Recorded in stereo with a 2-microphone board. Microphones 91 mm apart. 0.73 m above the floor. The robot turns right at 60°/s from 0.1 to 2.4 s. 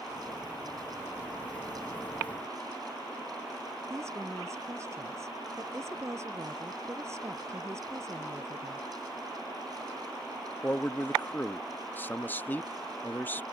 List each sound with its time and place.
3.9 s a woman speaking: 30° right (ahead or behind)
10.6 s a man speaking: 20° left (ahead or behind)